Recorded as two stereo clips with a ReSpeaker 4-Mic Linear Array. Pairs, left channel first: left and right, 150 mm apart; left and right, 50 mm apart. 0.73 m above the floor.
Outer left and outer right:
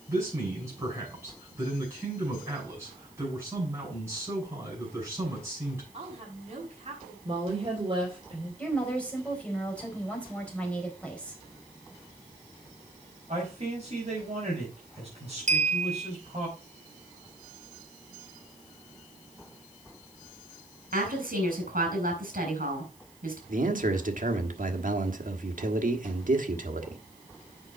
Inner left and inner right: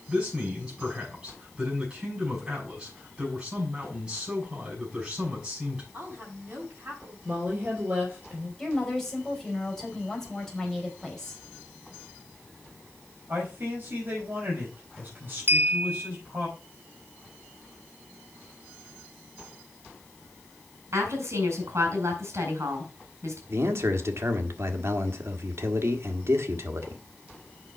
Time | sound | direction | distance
0.1 | a man speaking | 20° right (ahead or behind) | 6 m
5.9 | a woman speaking | 45° right (ahead or behind) | 5.5 m
7.2 | a woman speaking | 35° right (ahead or behind) | 2.5 m
8.6 | a woman speaking | 10° left (ahead or behind) | 4 m
13.3 | a man speaking | 45° right (ahead or behind) | 5 m
15.5 | a clink | 55° right (ahead or behind) | 1.6 m
20.9 | a woman speaking | 70° right (ahead or behind) | 4 m
23.5 | a man speaking | 65° right (ahead or behind) | 1.5 m